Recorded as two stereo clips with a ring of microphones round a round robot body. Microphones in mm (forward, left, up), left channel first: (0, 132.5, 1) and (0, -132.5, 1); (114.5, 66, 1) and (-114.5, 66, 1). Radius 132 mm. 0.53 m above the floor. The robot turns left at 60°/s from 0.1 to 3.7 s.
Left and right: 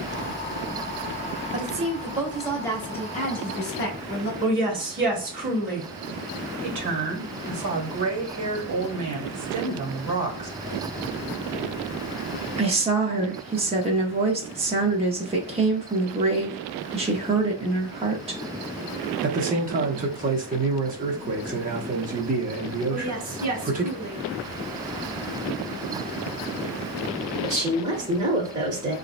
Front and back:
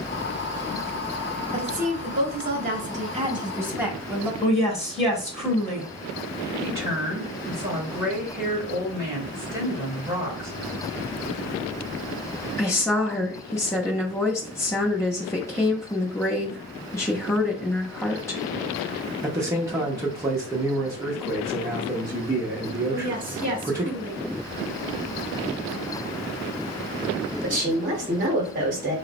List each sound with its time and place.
1.5 s a woman speaking: 125° right, 1.0 m; by 4.3 s 105° left, 1.0 m
4.4 s a woman speaking: 50° right, 1.4 m
6.6 s a woman speaking: 105° right, 1.5 m
12.6 s a woman speaking: 60° right, 0.6 m
19.2 s a man speaking: 115° right, 0.7 m
22.9 s a woman speaking: 115° right, 1.4 m
27.4 s a woman speaking: 145° right, 0.9 m